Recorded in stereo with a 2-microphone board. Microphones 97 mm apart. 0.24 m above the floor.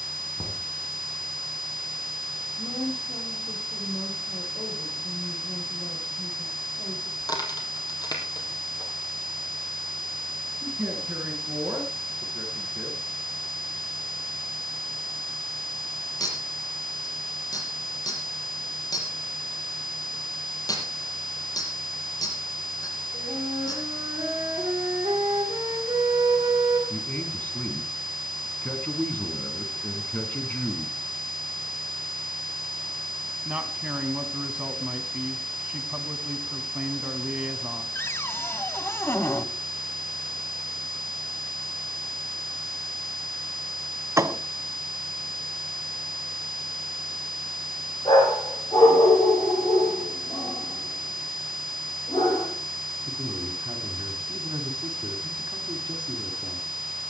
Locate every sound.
0.4 s knocking: 55° left (ahead or behind), 2.5 m
2.6 s a woman speaking: 55° left (ahead or behind), 5 m
7.2 s a crack: 45° left (ahead or behind), 3 m
10.6 s a man speaking: 20° right (ahead or behind), 4 m
16.2 s a clink: 40° left (ahead or behind), 5 m
23.1 s a flute: 35° right (ahead or behind), 4.5 m
26.9 s a man speaking: 15° left (ahead or behind), 2 m
33.5 s a man speaking: 15° right (ahead or behind), 1.5 m
38.0 s a cupboard door: 25° left (ahead or behind), 0.9 m
44.2 s a thud: 35° right (ahead or behind), 0.6 m
48.0 s a dog barking: 45° left (ahead or behind), 4.5 m
53.1 s a man speaking: 45° right (ahead or behind), 1.9 m